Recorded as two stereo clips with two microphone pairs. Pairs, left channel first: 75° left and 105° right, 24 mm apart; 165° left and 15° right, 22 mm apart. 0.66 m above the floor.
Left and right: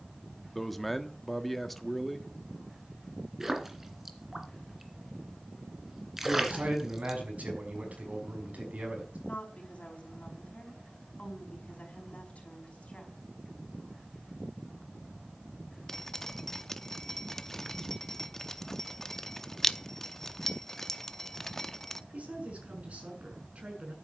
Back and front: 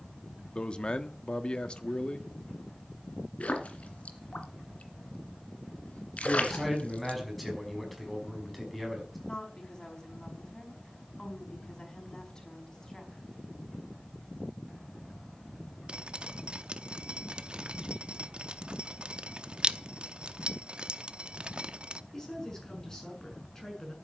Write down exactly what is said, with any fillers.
Those men? Bobby asked wearily. You were excited to imagine it yet when you went to the old room to take the evidence. Not because I was in love with her, only because I had left her in distress. He says he's come to supper. Try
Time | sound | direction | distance
0.6 | a man speaking | 160° left | 1.2 m
3.4 | a splash | 175° left | 2 m
6.2 | a man speaking | 115° right | 5.5 m
9.3 | a woman speaking | 105° left | 5.5 m
15.9 | dripping | 5° left | 0.7 m
22.1 | a woman speaking | 135° right | 7 m